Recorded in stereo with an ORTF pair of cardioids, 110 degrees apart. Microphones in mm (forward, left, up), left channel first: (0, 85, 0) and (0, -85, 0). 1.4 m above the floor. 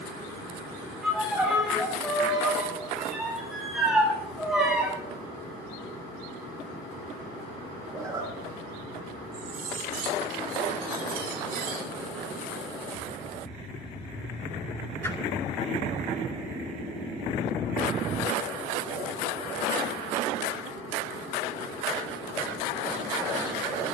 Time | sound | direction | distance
1.0 | a violin | straight ahead | 7 m
7.9 | a zipper | 20° right | 5 m
9.3 | cutlery clinking | 55° right | 4 m
15.0 | a whoosh | 15° left | 2 m